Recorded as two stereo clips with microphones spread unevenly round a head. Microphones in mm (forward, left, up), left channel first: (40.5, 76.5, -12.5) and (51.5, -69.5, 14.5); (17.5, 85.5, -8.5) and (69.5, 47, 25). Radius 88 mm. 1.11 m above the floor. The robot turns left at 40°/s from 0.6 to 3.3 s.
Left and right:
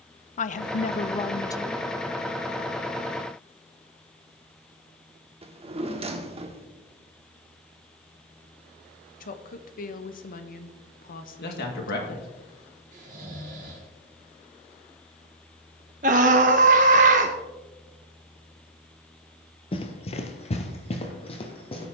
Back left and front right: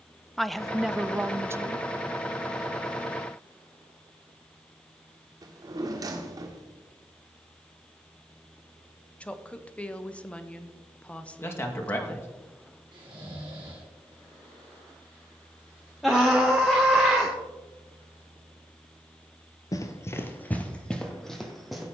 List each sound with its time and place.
0.4 s a woman speaking: 70° left, 0.6 m; by 1.9 s 20° left, 0.6 m
5.4 s a drawer: 40° right, 1.3 m
9.2 s a woman speaking: 85° left, 1.0 m
11.4 s a man speaking: 100° left, 2 m
12.9 s snoring: 60° right, 4 m
16.0 s a scream: 140° right, 0.8 m
19.7 s running footsteps: 110° left, 1.1 m; by 21.9 s 40° left, 2.5 m